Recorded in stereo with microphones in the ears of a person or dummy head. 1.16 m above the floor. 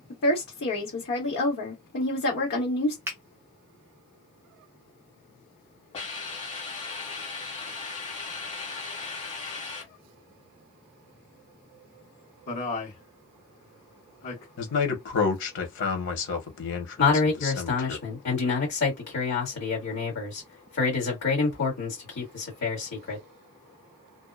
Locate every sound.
0.1 s a woman speaking: 50° left (ahead or behind), 1.5 m
3.1 s a finger snap: 10° right (ahead or behind), 0.6 m
5.9 s a hiss: 30° left (ahead or behind), 1.4 m
12.5 s a man speaking: 45° left (ahead or behind), 1.4 m
14.6 s a man speaking: 60° left (ahead or behind), 1.1 m
17.0 s a man speaking: 55° left (ahead or behind), 1.8 m